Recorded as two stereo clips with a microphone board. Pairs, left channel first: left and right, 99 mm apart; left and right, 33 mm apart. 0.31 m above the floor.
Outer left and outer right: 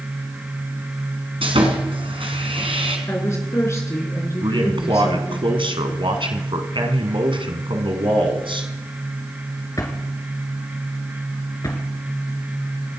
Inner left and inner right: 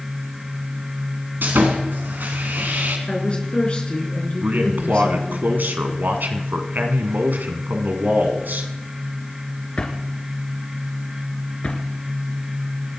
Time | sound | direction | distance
1.4 | sawing | 65° right (ahead or behind) | 2.5 m
3.1 | a woman speaking | 30° left (ahead or behind) | 4 m
4.4 | a man speaking | 60° right (ahead or behind) | 2.5 m
9.8 | a drawer | 35° left (ahead or behind) | 2.5 m